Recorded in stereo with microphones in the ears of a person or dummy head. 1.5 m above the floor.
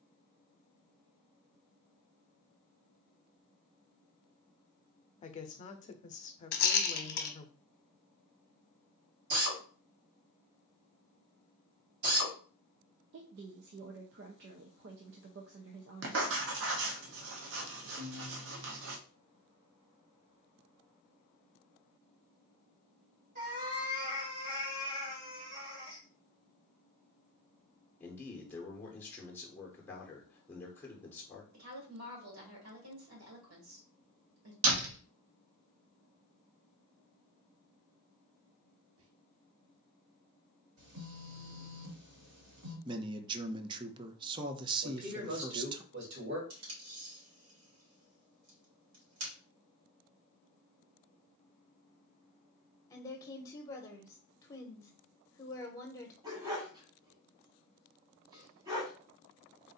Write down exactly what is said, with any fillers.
I guess not, said Missus Pepper, laying down her. Take these, he ordered peremptorily, pointing to the books under his arm. Indeed, there were more instruments at work about her than there could have been spark. The Caliph marveled at her elegance and eloquence. And many a German trooper saw the sea what Peter for the must first do time. Was to work. And there came two brothers, twins, who were a wonder to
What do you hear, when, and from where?
5.2 s a woman speaking: 35° left (ahead or behind), 0.6 m
6.5 s a rattle: 55° left (ahead or behind), 0.8 m
9.3 s a drill: 55° right (ahead or behind), 3 m
13.1 s a woman speaking: 55° right (ahead or behind), 0.6 m
16.0 s writing: 65° right (ahead or behind), 0.8 m
18.0 s a guitar: 55° right (ahead or behind), 0.8 m
23.4 s a cat meowing: 45° right (ahead or behind), 1.7 m
28.0 s a man speaking: 10° left (ahead or behind), 1.1 m
31.5 s a woman speaking: 85° right, 2.5 m
34.6 s a door slam: 65° right (ahead or behind), 1.1 m
39.0 s whispering: 75° right (ahead or behind), 1.0 m
40.8 s a phone buzzing: 70° right (ahead or behind), 2.5 m
42.9 s a man speaking: 25° right (ahead or behind), 0.6 m
44.8 s a man speaking: 55° right (ahead or behind), 2 m
46.5 s tape being pulled: 80° right, 2.5 m
52.9 s a woman speaking: 25° left (ahead or behind), 1.2 m
56.2 s a dog barking: 20° right (ahead or behind), 1.8 m